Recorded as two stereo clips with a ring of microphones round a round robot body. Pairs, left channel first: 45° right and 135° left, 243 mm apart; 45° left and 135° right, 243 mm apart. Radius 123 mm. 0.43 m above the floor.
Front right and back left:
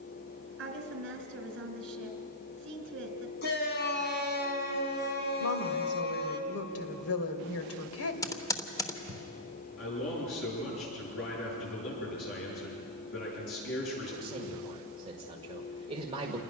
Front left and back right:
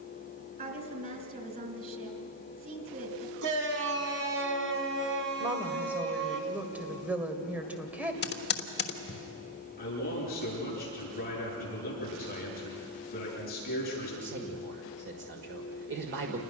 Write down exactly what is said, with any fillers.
Argus the Master was on the ship, seeing to it that... Mama has already looked to the villa near Torquay. I long so much to ride after the leopardess, I answered, that I can scarce resist. Senor, said Sancho, it is my belief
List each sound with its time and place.
0.6 s a woman speaking: 170° left, 3.5 m
3.4 s a shout: 95° right, 3 m
5.4 s a woman speaking: 50° right, 2 m
8.2 s typing on a keyboard: 25° left, 1.2 m
9.8 s a man speaking: 10° right, 8 m
14.2 s a man speaking: 160° right, 1.6 m